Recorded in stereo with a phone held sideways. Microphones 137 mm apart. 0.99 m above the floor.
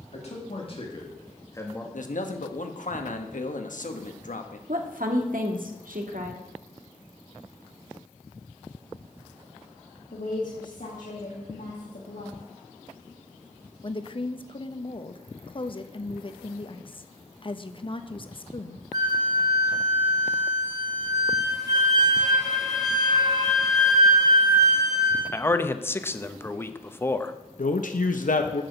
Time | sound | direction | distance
0.1 | a man speaking | 50° left (ahead or behind) | 2.5 m
1.9 | a man speaking | 70° left (ahead or behind) | 1.3 m
4.7 | a woman speaking | 85° right | 1.8 m
10.1 | a woman speaking | 70° left (ahead or behind) | 2 m
13.8 | a woman speaking | 40° left (ahead or behind) | 0.8 m
18.9 | a flute | 30° right (ahead or behind) | 4 m
25.3 | a man speaking | 15° left (ahead or behind) | 0.7 m
27.6 | a woman speaking | 70° left (ahead or behind) | 0.8 m